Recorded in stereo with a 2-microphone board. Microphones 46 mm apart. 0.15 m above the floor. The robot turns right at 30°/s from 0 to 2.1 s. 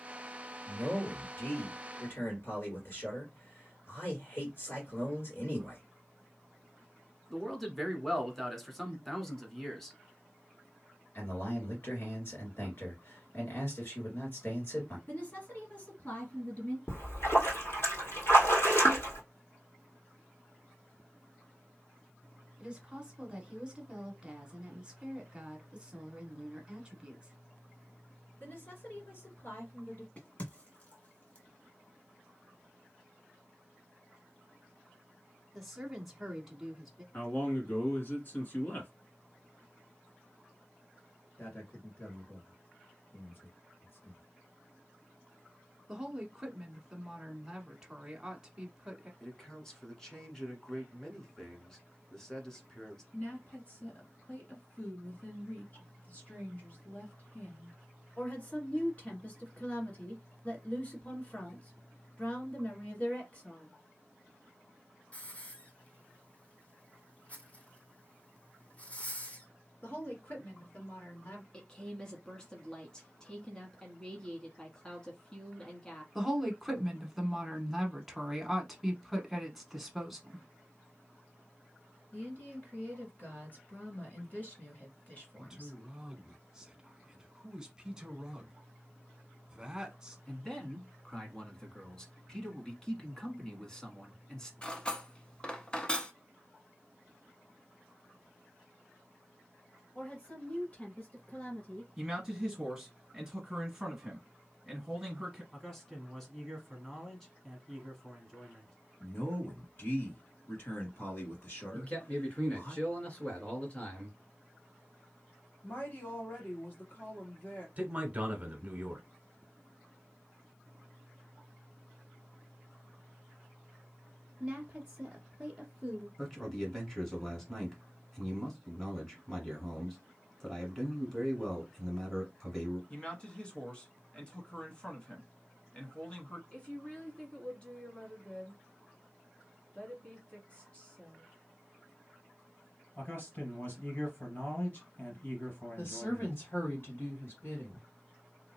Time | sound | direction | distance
0.7 | a man speaking | 40° left | 2.5 m
7.3 | a man speaking | 5° left (ahead or behind) | 1.3 m
11.2 | a man speaking | 55° left (ahead or behind) | 2.5 m
15.1 | a woman speaking | 35° left (ahead or behind) | 2.5 m
16.9 | a splash | 60° left (ahead or behind) | 1.7 m
22.6 | a woman speaking | 20° right (ahead or behind) | 1.6 m
28.4 | a woman speaking | 55° left (ahead or behind) | 2.5 m
30.2 | a crack | 30° left (ahead or behind) | 1.6 m
35.5 | a woman speaking | 5° right (ahead or behind) | 1.2 m
37.1 | a man speaking | 45° left (ahead or behind) | 1.9 m
41.4 | a man speaking | 40° left (ahead or behind) | 2 m
45.9 | a woman speaking | 10° right (ahead or behind) | 1.2 m
49.2 | a man speaking | 10° left (ahead or behind) | 1.4 m
53.1 | a woman speaking | 35° left (ahead or behind) | 1.9 m
58.2 | a woman speaking | 35° left (ahead or behind) | 1.9 m
65.1 | a hiss | 30° left (ahead or behind) | 1.2 m
69.8 | a woman speaking | 45° left (ahead or behind) | 2 m
71.5 | a woman speaking | 15° left (ahead or behind) | 1.2 m
76.2 | a woman speaking | centre (ahead or behind) | 1.0 m
82.1 | a woman speaking | 35° left (ahead or behind) | 2 m
85.4 | a man speaking | 15° right (ahead or behind) | 1.1 m
90.3 | a man speaking | 15° left (ahead or behind) | 1.2 m
94.6 | cutlery clinking | 20° left (ahead or behind) | 0.7 m
100.0 | a woman speaking | 30° left (ahead or behind) | 1.8 m
102.0 | a man speaking | 10° right (ahead or behind) | 1.8 m
105.5 | a man speaking | 5° left (ahead or behind) | 1.8 m
109.0 | a man speaking | 50° left (ahead or behind) | 1.9 m
111.7 | a man speaking | 30° left (ahead or behind) | 2.5 m
115.6 | a woman speaking | 40° left (ahead or behind) | 1.9 m
117.8 | a man speaking | 30° right (ahead or behind) | 1.3 m
124.4 | a woman speaking | 10° right (ahead or behind) | 1.1 m
126.2 | a man speaking | 5° left (ahead or behind) | 1.8 m
132.9 | a man speaking | 25° left (ahead or behind) | 1.1 m
136.5 | a woman speaking | 25° left (ahead or behind) | 1.6 m
143.0 | a man speaking | 40° left (ahead or behind) | 2.5 m
145.8 | a woman speaking | 55° left (ahead or behind) | 2.5 m